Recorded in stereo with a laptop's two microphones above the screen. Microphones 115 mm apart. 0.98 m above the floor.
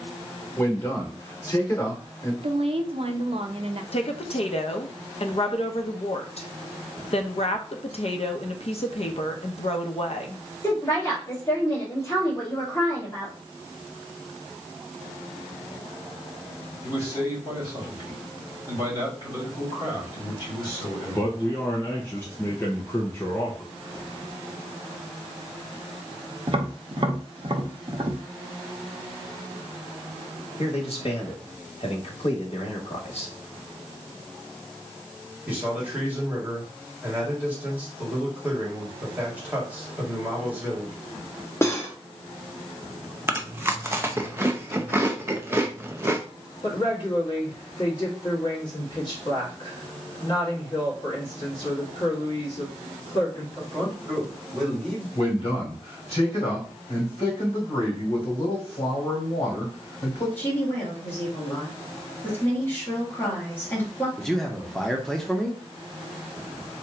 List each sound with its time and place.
0.6 s a man speaking: 25° left (ahead or behind), 1.2 m
2.4 s a woman speaking: 55° right (ahead or behind), 0.7 m
3.9 s a woman speaking: 60° left (ahead or behind), 0.7 m
10.6 s a woman speaking: 25° left (ahead or behind), 1.8 m
16.8 s a man speaking: 45° left (ahead or behind), 2 m
21.1 s a man speaking: 20° left (ahead or behind), 0.7 m
26.5 s tapping: 50° right (ahead or behind), 0.8 m
30.6 s a man speaking: 60° left (ahead or behind), 1.1 m
35.5 s a man speaking: 15° right (ahead or behind), 1.6 m
41.6 s cutlery clinking: 20° left (ahead or behind), 0.7 m
43.3 s chewing: 20° right (ahead or behind), 0.5 m
46.6 s a woman speaking: 40° left (ahead or behind), 1.7 m
53.6 s a man speaking: 5° left (ahead or behind), 2.5 m
55.1 s a man speaking: 55° left (ahead or behind), 2 m
60.4 s a woman speaking: 20° left (ahead or behind), 1.8 m
64.2 s a man speaking: 5° left (ahead or behind), 0.8 m